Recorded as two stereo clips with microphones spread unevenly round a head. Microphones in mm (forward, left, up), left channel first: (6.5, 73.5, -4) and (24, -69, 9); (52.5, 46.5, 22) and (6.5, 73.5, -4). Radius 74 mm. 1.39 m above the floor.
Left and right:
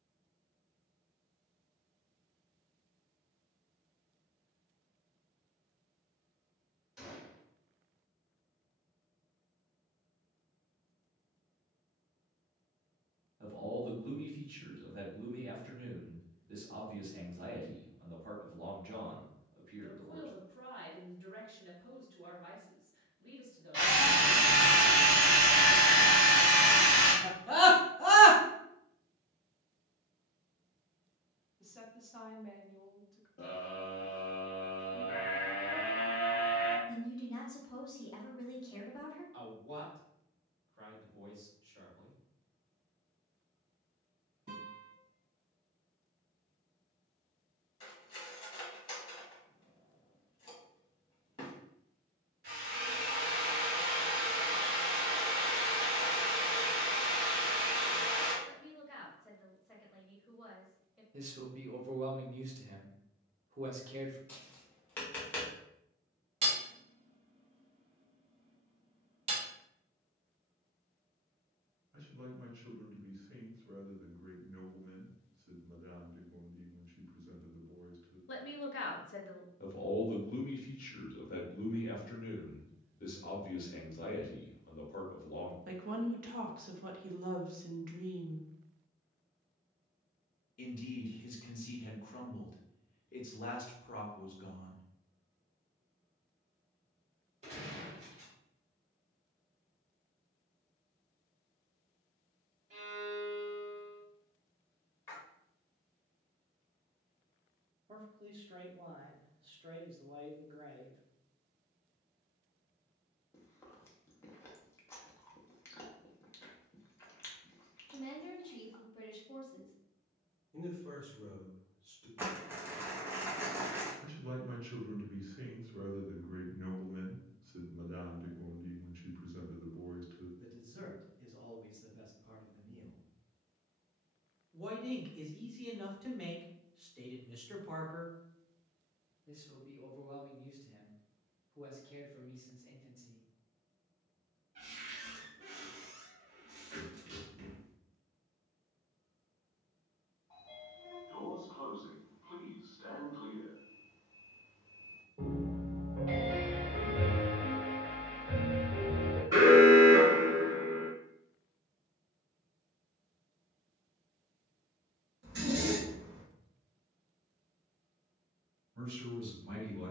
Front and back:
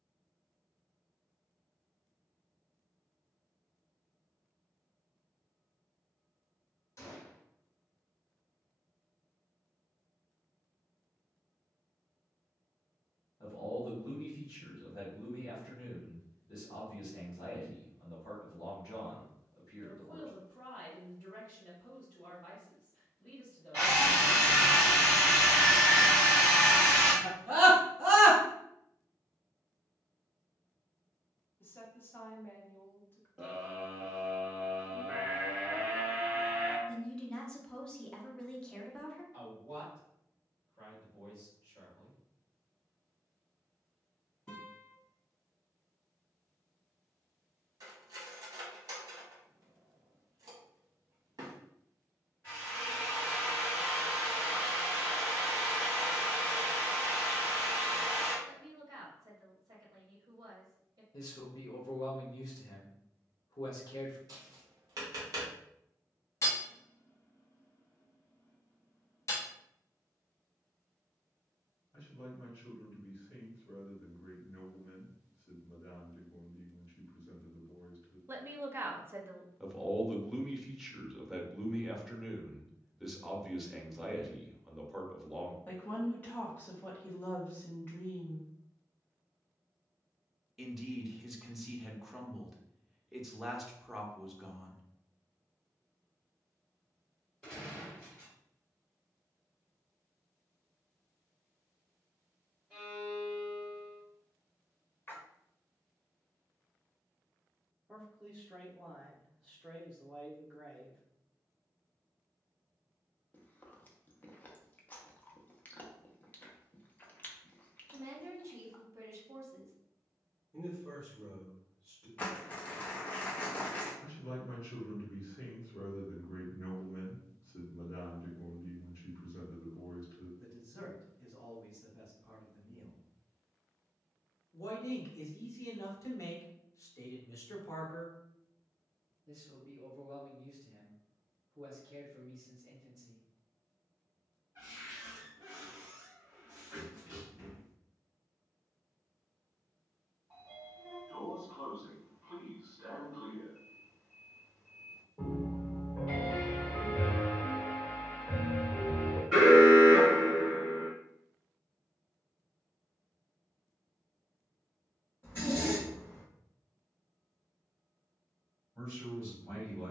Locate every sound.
7.0 s a gunshot: 5° left, 1.0 m
13.4 s a man speaking: 50° right, 1.1 m
19.8 s a woman speaking: 80° right, 1.4 m
23.7 s a drill: 110° right, 1.4 m
27.2 s a scream: straight behind, 0.9 m
31.6 s a woman speaking: 5° left, 0.8 m
33.4 s a scream: 70° left, 0.6 m
36.9 s a woman speaking: 35° left, 0.7 m
39.3 s a man speaking: 85° right, 1.3 m
44.5 s a guitar: 70° right, 1.6 m
47.8 s cutlery clinking: 150° left, 0.9 m
52.4 s a drill: 90° right, 1.2 m
58.5 s a woman speaking: 170° right, 0.8 m
61.1 s a man speaking: 50° right, 0.6 m
64.3 s tapping: straight behind, 0.7 m
66.4 s hammering: 35° right, 0.6 m
71.9 s a man speaking: 95° right, 1.6 m
78.3 s a woman speaking: 100° left, 0.6 m
79.6 s a man speaking: 70° left, 0.8 m
85.7 s a woman speaking: 75° right, 0.6 m
90.6 s a man speaking: 75° left, 0.6 m
97.4 s a gunshot: 70° right, 1.3 m
102.7 s a violin: 105° right, 1.3 m
105.1 s a splash: 30° left, 0.9 m
107.9 s a man speaking: 140° right, 0.6 m
113.3 s chewing: 25° left, 0.6 m
117.9 s a woman speaking: 155° left, 0.7 m
120.5 s a man speaking: 135° right, 0.9 m
122.2 s crumpling: 15° right, 0.6 m
124.0 s a man speaking: 65° right, 0.9 m
130.4 s a man speaking: 95° right, 1.6 m
134.5 s a man speaking: 5° left, 0.9 m
139.3 s a man speaking: 160° right, 0.8 m
144.6 s a cupboard door: 130° right, 0.7 m
150.3 s a sliding door: 75° left, 1.3 m
155.2 s a piano: 75° right, 1.3 m
159.3 s an alarm: 150° right, 0.8 m
165.2 s a zipper: 100° right, 0.8 m
168.8 s a man speaking: 105° right, 1.5 m